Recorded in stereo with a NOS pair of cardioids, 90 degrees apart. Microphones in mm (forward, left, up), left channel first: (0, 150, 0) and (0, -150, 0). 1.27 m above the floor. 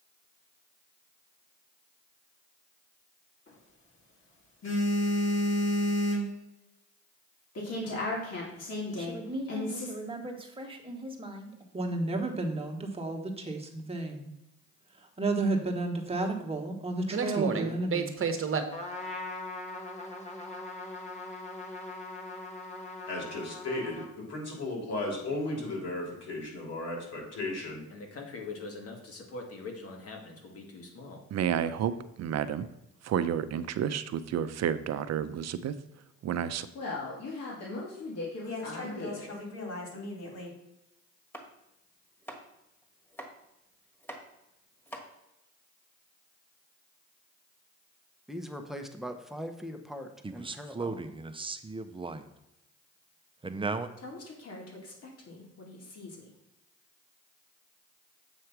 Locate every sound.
3.5 s a phone buzzing: 40° left, 2 m
7.5 s a woman speaking: 55° left, 2.5 m
8.9 s a woman speaking: 15° right, 1.5 m
11.7 s a woman speaking: 20° right, 1.4 m
17.1 s a man speaking: 45° right, 1.2 m
18.7 s a trumpet: 25° left, 1.3 m
23.1 s a man speaking: 55° left, 3.5 m
27.9 s a man speaking: 50° left, 2.0 m
31.3 s a man speaking: 60° right, 0.6 m
36.8 s a woman speaking: 60° left, 2 m
38.4 s a woman speaking: 55° left, 3.5 m
41.3 s chopping: 5° left, 1.6 m
48.3 s a man speaking: straight ahead, 0.8 m
50.2 s a man speaking: 20° right, 0.6 m
54.0 s a woman speaking: 55° left, 2.5 m